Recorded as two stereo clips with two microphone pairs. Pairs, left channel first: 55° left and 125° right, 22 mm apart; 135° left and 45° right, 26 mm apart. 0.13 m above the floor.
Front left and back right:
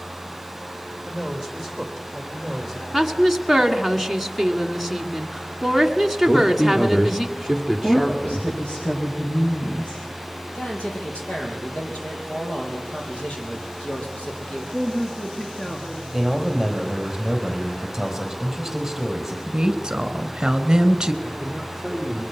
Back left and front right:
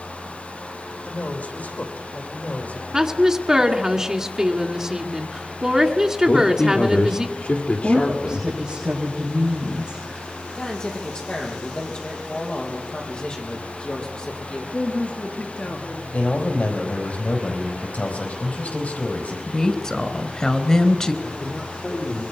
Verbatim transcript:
Ask Miss Bird how she's feeling this evening, or if Mister Both Bird's having a busy... shifted sharply. To discover the meanings. Scientific experiment to demonstrate form on the composition with your specific use. In all the memory, there was nobody who could tell such interesting stories. We all held them to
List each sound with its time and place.
1.1 s a man speaking: 130° left, 6 m
2.9 s a woman speaking: 30° right, 1.7 m
6.3 s a man speaking: 130° left, 2.5 m
7.8 s a woman speaking: 20° left, 7 m
10.6 s a man speaking: 90° left, 5 m
14.7 s a woman speaking: 115° left, 2.5 m
16.1 s a man speaking: 140° left, 4.5 m
19.5 s a woman speaking: 175° right, 1.4 m
21.2 s a man speaking: 130° left, 3 m